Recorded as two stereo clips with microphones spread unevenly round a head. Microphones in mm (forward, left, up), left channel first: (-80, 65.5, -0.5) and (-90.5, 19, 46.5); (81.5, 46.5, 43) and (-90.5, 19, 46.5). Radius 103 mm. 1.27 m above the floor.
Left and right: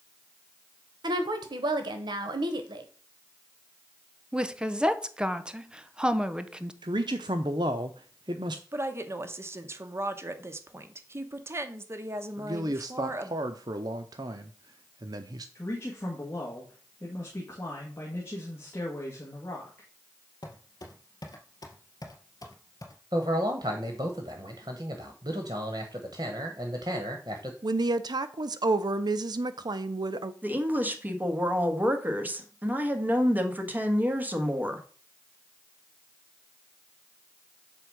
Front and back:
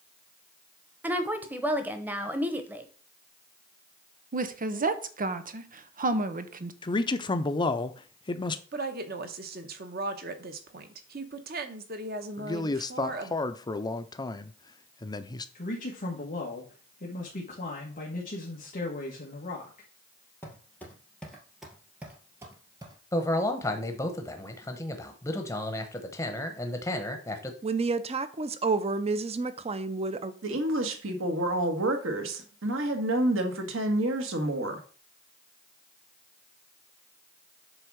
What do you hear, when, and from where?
1.0 s a woman speaking: 90° right, 0.9 m
4.3 s a woman speaking: 155° left, 1.0 m
6.8 s a man speaking: 55° right, 0.5 m
8.7 s a woman speaking: 125° right, 0.9 m
12.4 s a man speaking: 45° right, 0.6 m
15.6 s a man speaking: 55° left, 1.6 m
20.4 s footsteps: 85° left, 2.5 m; by 22.9 s 125° left, 1.9 m
23.1 s a man speaking: 65° right, 0.8 m
27.6 s a woman speaking: 115° right, 0.6 m
30.4 s a woman speaking: 150° right, 1.4 m